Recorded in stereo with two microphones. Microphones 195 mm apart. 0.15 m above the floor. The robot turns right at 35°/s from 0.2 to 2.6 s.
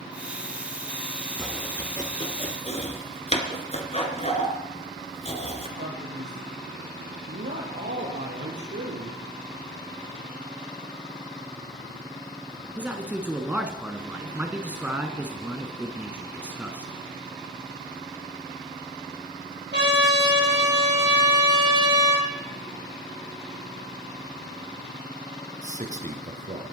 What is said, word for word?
His attitude to a large part of life might be described as one of good-natured disgust. sixty o'clock.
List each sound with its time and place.
1.4 s chopping: centre (ahead or behind), 1.7 m; by 5.7 s 35° left (ahead or behind), 1.7 m
5.8 s a man speaking: 65° right (ahead or behind), 4 m
12.8 s a man speaking: 10° right (ahead or behind), 1.3 m
19.7 s a trumpet: 65° right (ahead or behind), 4 m
25.6 s a man speaking: 40° right (ahead or behind), 2.5 m